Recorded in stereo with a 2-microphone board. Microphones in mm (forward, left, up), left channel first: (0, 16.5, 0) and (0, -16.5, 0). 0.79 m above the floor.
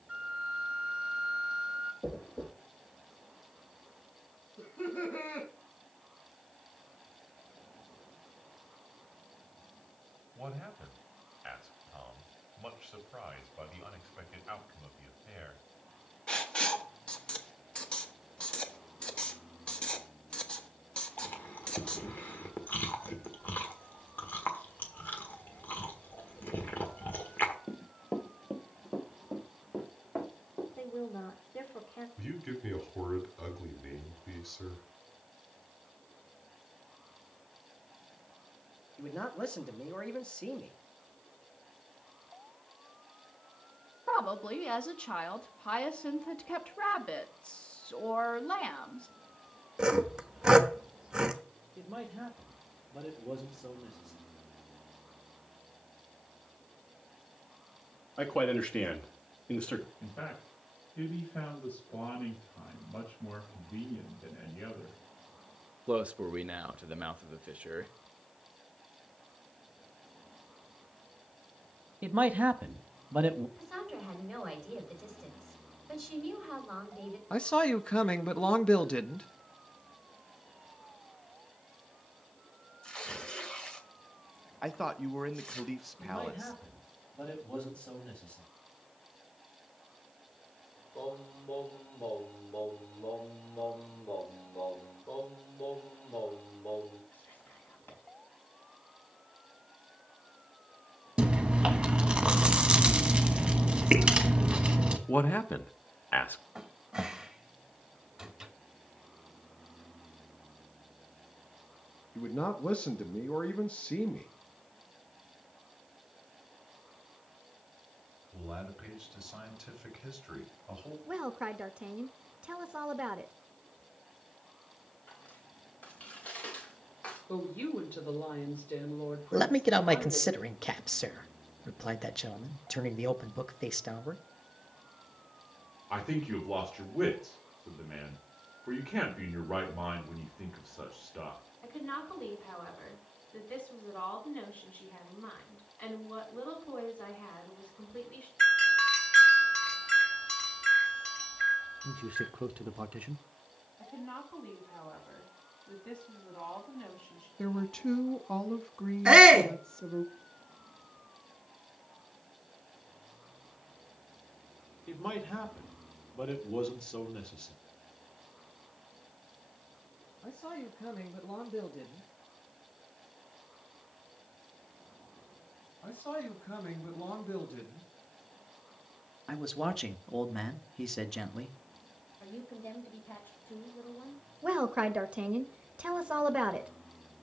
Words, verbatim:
What happened? Asked Tom, much surprised by the unexpected outcome of the affair. They will not. Therefore can't... Will you give me a horrid, ugly name, please, sir? You would not listen to me or even see me. Probably, as a child, Hyacinth had kept rabbits or lambs. It might happen, but it wasn't so necessary. I quite understand. In the cir- In fact, Phoebe found the spawning time much more convenient than any other. Close were we now to the mouth of the fissure. It might happen, but it... Cassandra had no idea of the distance, but she knew how long David... I saw you coming, but Longbill didn't. I thought you were in the Caliph's palace. It might happen, but it wasn't so necessary. Bum bum bum bum bum bum bum bum bum bum bum bum. What happened? Asked. You would not listen to me or even see me. We'll add a page to scientific history. A whole... Well, cried D'Artagnan, tell us all about it. Go you into the lion's den, Lord Prince. Let me get out my considering cap, sir, replied that gentleman, turning the open book face downward. I think you have lost your wits, said the man, for you can't be in your right mind when you think of such stuff. I could not believe, however, that this was at all the notion she had in mind, and what little poise I had was completely... Sh- Didn't you sit close to the partition? I could not believe, however, that this was at all the notion she... There were two olive green... Hey! Of a... It might happen, but it wasn't so necessary. I saw you coming, but Longbill didn't. I saw you coming, but Longbill didn't. I was watching, old man, he said gently. Are you condemned to be patched too, little one? Well, cried D'Artagnan, tell us all about it.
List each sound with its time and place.
0.1 s a flute: 30° right (ahead or behind), 0.7 m
2.0 s a dropped coin: 30° left (ahead or behind), 3.5 m
4.6 s laughter: 60° left (ahead or behind), 5 m
10.3 s a man speaking: 5° right (ahead or behind), 3.5 m
16.3 s writing: 30° left (ahead or behind), 1.1 m
21.2 s chewing: 80° left, 1.5 m
27.7 s running footsteps: 25° left (ahead or behind), 0.8 m; by 30.7 s 10° left (ahead or behind), 3 m
30.8 s a woman speaking: 65° left (ahead or behind), 2 m
32.2 s a man speaking: 5° left (ahead or behind), 2.0 m
39.0 s a man speaking: 30° left (ahead or behind), 1.3 m
44.1 s a woman speaking: 30° left (ahead or behind), 1.1 m
49.8 s sawing: 25° right (ahead or behind), 1.0 m
51.8 s a man speaking: 5° right (ahead or behind), 1.3 m
58.2 s a man speaking: 30° left (ahead or behind), 1.6 m
60.0 s a man speaking: 60° left (ahead or behind), 3.5 m
65.9 s a man speaking: 40° right (ahead or behind), 0.6 m
72.0 s a man speaking: 55° right (ahead or behind), 0.7 m
73.6 s a woman speaking: 5° left (ahead or behind), 3.5 m
77.3 s a man speaking: 30° left (ahead or behind), 0.6 m
82.8 s tearing paper: 25° left (ahead or behind), 1.6 m
84.6 s a man speaking: 5° right (ahead or behind), 0.6 m
86.0 s a man speaking: 35° left (ahead or behind), 5 m
91.0 s singing: 75° left (ahead or behind), 3 m
97.1 s whispering: 85° left, 4.5 m
101.2 s chewing: 30° right (ahead or behind), 1.2 m
105.1 s a man speaking: 65° left (ahead or behind), 0.8 m
106.5 s a cupboard door: 15° right (ahead or behind), 1.0 m
112.2 s a man speaking: 40° left (ahead or behind), 0.8 m
118.3 s a man speaking: 10° right (ahead or behind), 3 m
121.1 s a woman speaking: 30° right (ahead or behind), 0.6 m
125.1 s footsteps: 50° left (ahead or behind), 6 m; by 127.2 s 45° left (ahead or behind), 4.5 m
127.3 s a woman speaking: 65° left (ahead or behind), 3 m
129.3 s a man speaking: 10° left (ahead or behind), 0.6 m
135.9 s a man speaking: 5° right (ahead or behind), 1.7 m
141.6 s a woman speaking: 50° left (ahead or behind), 6 m
148.4 s a doorbell: 30° left (ahead or behind), 2.5 m
151.8 s a man speaking: 40° right (ahead or behind), 0.5 m
153.8 s a woman speaking: 35° left (ahead or behind), 4 m
157.4 s a woman speaking: 20° left (ahead or behind), 0.8 m
159.1 s a shout: 30° right (ahead or behind), 2.0 m
164.9 s a man speaking: 25° left (ahead or behind), 1.8 m
170.2 s a man speaking: 45° left (ahead or behind), 1.1 m
175.8 s a man speaking: 85° left, 3.5 m
179.3 s a man speaking: 10° left (ahead or behind), 0.8 m
182.2 s a woman speaking: 80° left, 3.5 m
184.4 s a woman speaking: 35° right (ahead or behind), 0.7 m